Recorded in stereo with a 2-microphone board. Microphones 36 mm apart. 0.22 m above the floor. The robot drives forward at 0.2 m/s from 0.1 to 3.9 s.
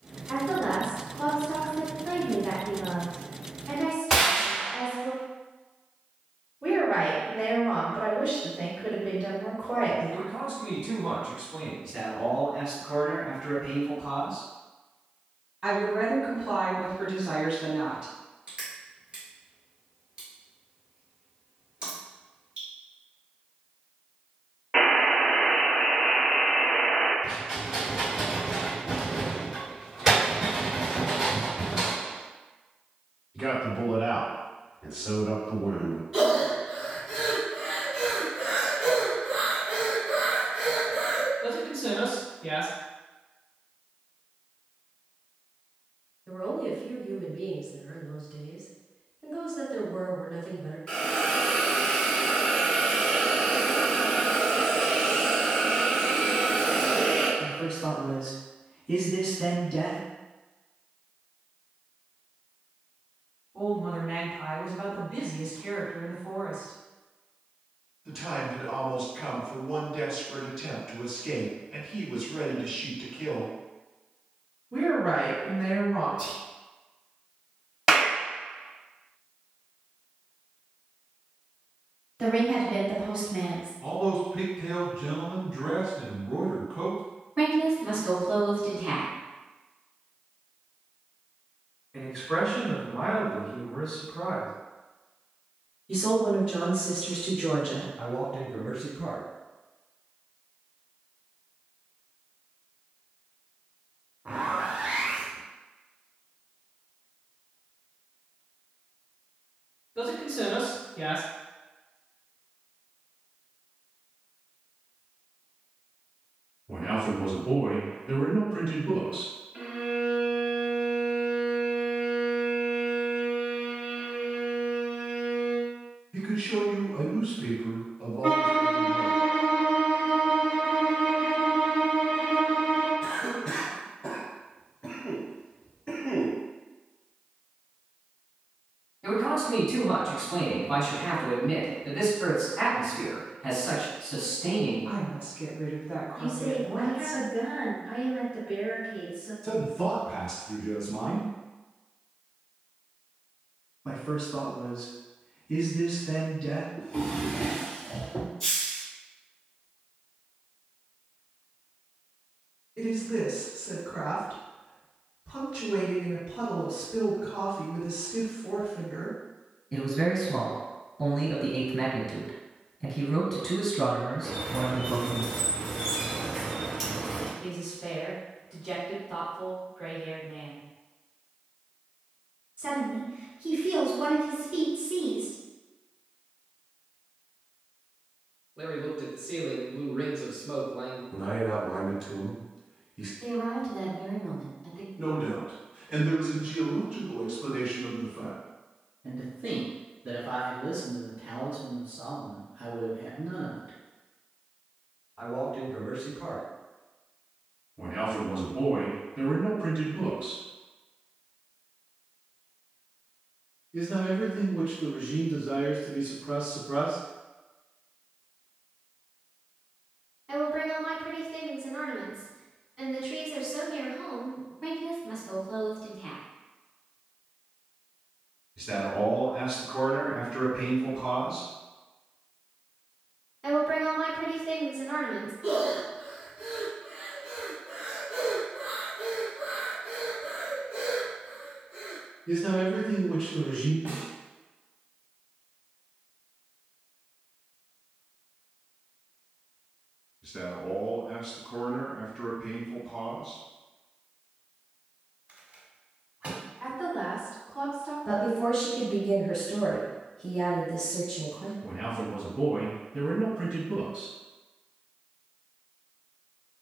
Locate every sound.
0.3 s a woman speaking: 25° right (ahead or behind), 1.2 m
4.1 s a gunshot: centre (ahead or behind), 1.1 m
6.6 s a woman speaking: 30° right (ahead or behind), 1.8 m
10.1 s a man speaking: 15° right (ahead or behind), 1.9 m
11.8 s a man speaking: centre (ahead or behind), 1.3 m
15.6 s a woman speaking: 25° right (ahead or behind), 1.2 m
18.5 s crushing: 30° right (ahead or behind), 1.2 m
24.7 s a buzzer: 5° right (ahead or behind), 1.1 m
27.2 s a rattle: 10° right (ahead or behind), 1.8 m
33.3 s a man speaking: 25° right (ahead or behind), 1.9 m
36.1 s breathing: 5° right (ahead or behind), 1.8 m
41.4 s a man speaking: 5° right (ahead or behind), 1.7 m
46.3 s a woman speaking: 5° left (ahead or behind), 1.0 m
50.9 s a hiss: 25° left (ahead or behind), 1.6 m
57.4 s a man speaking: 20° left (ahead or behind), 1.4 m
63.5 s a woman speaking: 20° right (ahead or behind), 2.0 m
68.0 s a man speaking: 5° right (ahead or behind), 1.6 m
74.7 s a woman speaking: centre (ahead or behind), 1.9 m
76.2 s whispering: 25° right (ahead or behind), 1.3 m
77.9 s a clap: 20° right (ahead or behind), 0.8 m
82.2 s a woman speaking: 15° right (ahead or behind), 1.0 m
83.8 s a man speaking: 25° right (ahead or behind), 1.1 m
87.4 s a woman speaking: 35° right (ahead or behind), 1.7 m
91.9 s a man speaking: 5° left (ahead or behind), 1.4 m
95.9 s a woman speaking: 20° right (ahead or behind), 1.4 m
98.0 s a man speaking: 15° right (ahead or behind), 1.1 m
104.2 s a zipper: 50° right (ahead or behind), 0.6 m
110.0 s a man speaking: 20° right (ahead or behind), 2.0 m
116.7 s a man speaking: 35° right (ahead or behind), 2.0 m
119.5 s a violin: 50° right (ahead or behind), 1.3 m
126.1 s a man speaking: 30° right (ahead or behind), 1.3 m
128.2 s a violin: 45° right (ahead or behind), 1.5 m
133.0 s a cough: 25° left (ahead or behind), 1.0 m
139.0 s a man speaking: 10° left (ahead or behind), 1.3 m
144.8 s a woman speaking: 40° right (ahead or behind), 1.4 m
146.2 s a woman speaking: 25° right (ahead or behind), 1.2 m
149.4 s a man speaking: 25° left (ahead or behind), 1.2 m
153.8 s a man speaking: 25° left (ahead or behind), 1.3 m
156.8 s a drawer: 40° left (ahead or behind), 1.4 m
158.4 s a hiss: 5° left (ahead or behind), 1.4 m
162.8 s a woman speaking: 30° right (ahead or behind), 2.0 m
169.7 s a man speaking: 10° left (ahead or behind), 1.2 m
174.2 s a squeak: 10° right (ahead or behind), 0.9 m
177.4 s a woman speaking: 15° right (ahead or behind), 1.5 m
182.6 s a woman speaking: 35° right (ahead or behind), 1.9 m
188.6 s a man speaking: 20° right (ahead or behind), 1.5 m
191.1 s a man speaking: 5° right (ahead or behind), 1.1 m
193.2 s a woman speaking: 5° left (ahead or behind), 1.2 m
195.0 s a man speaking: 20° right (ahead or behind), 1.6 m
199.0 s a man speaking: 45° right (ahead or behind), 1.5 m
205.2 s a man speaking: 20° right (ahead or behind), 1.9 m
207.8 s a man speaking: 40° right (ahead or behind), 1.6 m
213.7 s a man speaking: 40° right (ahead or behind), 1.7 m
220.3 s a woman speaking: 30° right (ahead or behind), 1.6 m
224.6 s a woman speaking: 15° left (ahead or behind), 1.7 m
228.6 s a man speaking: 25° right (ahead or behind), 1.7 m
233.4 s a woman speaking: 15° right (ahead or behind), 1.5 m
235.4 s breathing: 25° right (ahead or behind), 1.0 m
242.3 s a man speaking: centre (ahead or behind), 1.3 m
243.8 s a snare drum: 80° right, 0.7 m
250.2 s a man speaking: 10° right (ahead or behind), 1.2 m
255.3 s a rattle: 45° right (ahead or behind), 0.6 m
256.6 s a woman speaking: 20° right (ahead or behind), 1.5 m
258.1 s a woman speaking: 25° left (ahead or behind), 1.1 m
261.6 s a man speaking: 25° right (ahead or behind), 1.2 m